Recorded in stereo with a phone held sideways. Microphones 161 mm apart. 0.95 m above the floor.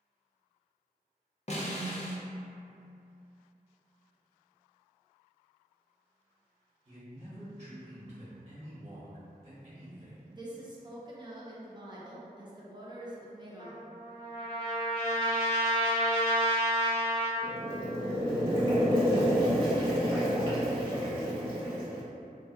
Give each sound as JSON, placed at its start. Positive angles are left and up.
{"t": 1.5, "sound": "a snare drum", "side_deg": 45, "distance_m": 0.5}
{"t": 6.8, "sound": "a man speaking", "side_deg": -45, "distance_m": 1.6}
{"t": 10.3, "sound": "a woman speaking", "side_deg": -30, "distance_m": 0.6}
{"t": 13.6, "sound": "a trumpet", "side_deg": 35, "distance_m": 0.9}
{"t": 17.4, "sound": "boiling", "side_deg": -30, "distance_m": 1.0}